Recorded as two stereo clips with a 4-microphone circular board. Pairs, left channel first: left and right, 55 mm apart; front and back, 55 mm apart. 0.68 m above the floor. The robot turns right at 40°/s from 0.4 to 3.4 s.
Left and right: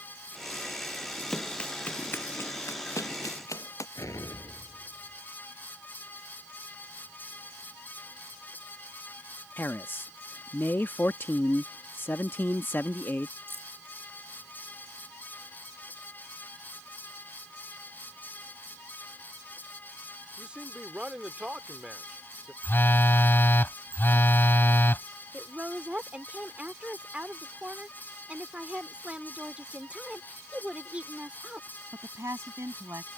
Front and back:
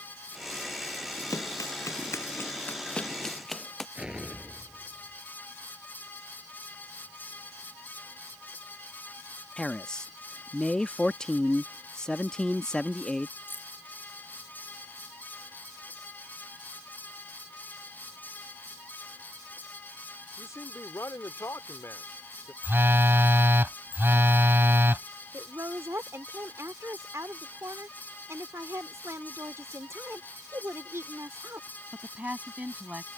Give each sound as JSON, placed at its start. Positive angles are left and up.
{"t": 1.3, "sound": "running footsteps", "azimuth_deg": 5}
{"t": 4.0, "sound": "an explosion", "azimuth_deg": 105}
{"t": 9.6, "sound": "a man speaking", "azimuth_deg": 70}
{"t": 13.5, "sound": "keys jangling", "azimuth_deg": -50}
{"t": 20.4, "sound": "a man speaking", "azimuth_deg": -20}
{"t": 22.6, "sound": "a phone buzzing", "azimuth_deg": 135}
{"t": 25.3, "sound": "a woman speaking", "azimuth_deg": -155}
{"t": 31.9, "sound": "a woman speaking", "azimuth_deg": -120}